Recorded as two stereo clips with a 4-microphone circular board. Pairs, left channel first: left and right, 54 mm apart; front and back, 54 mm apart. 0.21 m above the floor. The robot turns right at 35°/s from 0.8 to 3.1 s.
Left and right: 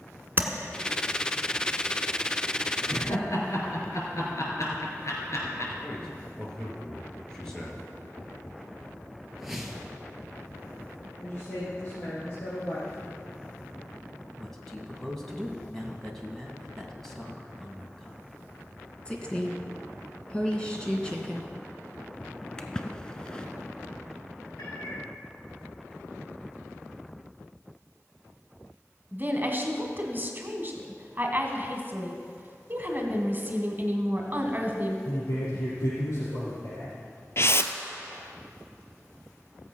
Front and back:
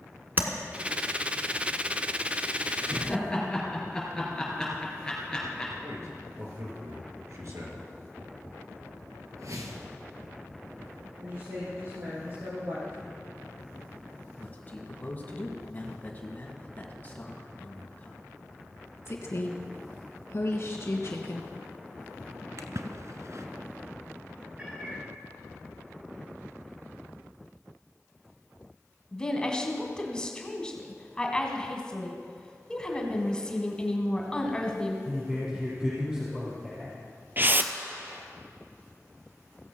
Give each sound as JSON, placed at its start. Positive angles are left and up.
{"t": 0.4, "sound": "tapping", "azimuth_deg": -130, "distance_m": 1.4}
{"t": 2.9, "sound": "laughter", "azimuth_deg": 65, "distance_m": 4.0}
{"t": 5.8, "sound": "a man speaking", "azimuth_deg": 170, "distance_m": 4.0}
{"t": 9.4, "sound": "a whoosh", "azimuth_deg": -175, "distance_m": 1.6}
{"t": 11.2, "sound": "a woman speaking", "azimuth_deg": 150, "distance_m": 5.5}
{"t": 14.4, "sound": "a man speaking", "azimuth_deg": 10, "distance_m": 1.7}
{"t": 19.1, "sound": "a woman speaking", "azimuth_deg": 20, "distance_m": 2.5}
{"t": 22.6, "sound": "a splash", "azimuth_deg": 160, "distance_m": 0.8}
{"t": 24.6, "sound": "a cat meowing", "azimuth_deg": 115, "distance_m": 4.5}
{"t": 29.1, "sound": "a woman speaking", "azimuth_deg": -70, "distance_m": 1.8}
{"t": 35.0, "sound": "a man speaking", "azimuth_deg": 105, "distance_m": 5.0}
{"t": 37.4, "sound": "a whoosh", "azimuth_deg": 125, "distance_m": 0.8}